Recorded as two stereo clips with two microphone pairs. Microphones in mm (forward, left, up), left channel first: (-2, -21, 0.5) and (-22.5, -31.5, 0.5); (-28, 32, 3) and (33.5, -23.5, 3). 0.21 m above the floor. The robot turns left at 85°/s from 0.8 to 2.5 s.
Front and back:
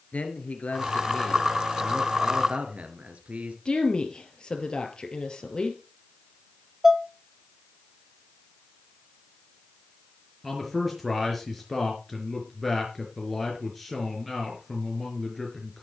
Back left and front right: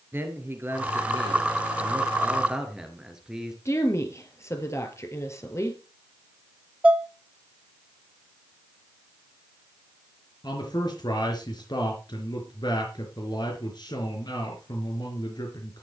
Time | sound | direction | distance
0.1 | a man speaking | 20° left | 3.5 m
3.6 | a woman speaking | 85° left | 3.5 m
6.8 | dishes clattering | 85° right | 0.7 m
10.4 | a man speaking | 115° left | 4 m